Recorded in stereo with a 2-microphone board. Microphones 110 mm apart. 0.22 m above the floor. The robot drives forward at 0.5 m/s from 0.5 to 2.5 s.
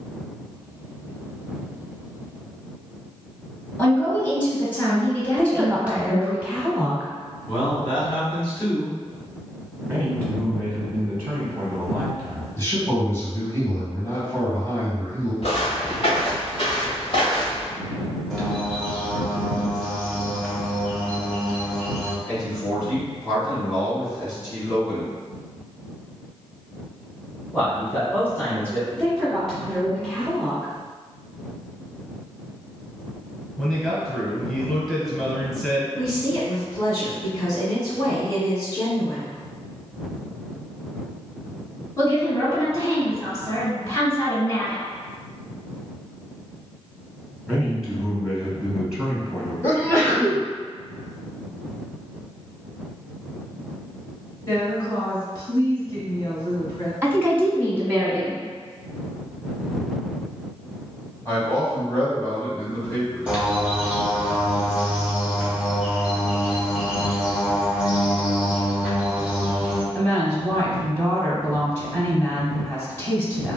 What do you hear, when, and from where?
3.8 s a woman speaking: 15° left (ahead or behind), 1.3 m
5.3 s a woman speaking: 15° right (ahead or behind), 0.9 m
7.5 s a man speaking: 10° left (ahead or behind), 1.9 m
9.9 s a man speaking: 20° right (ahead or behind), 1.6 m
12.6 s a man speaking: 25° left (ahead or behind), 1.5 m
15.4 s footsteps: 60° left (ahead or behind), 1.3 m; by 17.7 s 40° left (ahead or behind), 2.5 m
18.3 s a bird: centre (ahead or behind), 1.3 m
22.3 s a man speaking: 30° left (ahead or behind), 1.9 m
27.5 s a man speaking: 15° left (ahead or behind), 1.4 m
28.9 s a woman speaking: 5° left (ahead or behind), 1.3 m
33.6 s a man speaking: centre (ahead or behind), 1.0 m
36.0 s a woman speaking: 35° left (ahead or behind), 1.7 m
42.0 s a woman speaking: 30° left (ahead or behind), 1.5 m
47.5 s a man speaking: centre (ahead or behind), 1.3 m
49.6 s a sneeze: 25° left (ahead or behind), 1.0 m
54.5 s a woman speaking: 35° left (ahead or behind), 1.5 m
57.0 s a woman speaking: 20° right (ahead or behind), 1.3 m
61.2 s a man speaking: 20° left (ahead or behind), 1.5 m
63.3 s a bird: 5° right (ahead or behind), 1.3 m
69.9 s a woman speaking: 20° left (ahead or behind), 1.0 m